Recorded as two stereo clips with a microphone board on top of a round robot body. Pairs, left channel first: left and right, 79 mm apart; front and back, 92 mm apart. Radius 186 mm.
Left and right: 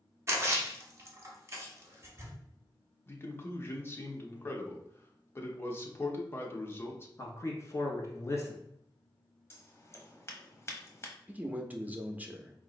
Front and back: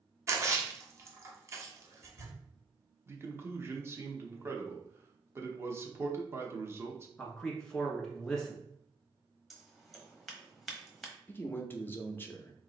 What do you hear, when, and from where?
0.3 s a splash: 130° right, 1.1 m
3.1 s a man speaking: 135° left, 1.0 m
7.2 s a man speaking: 80° left, 1.4 m
9.5 s scissors: 85° left, 1.2 m
11.3 s a man speaking: 40° right, 0.8 m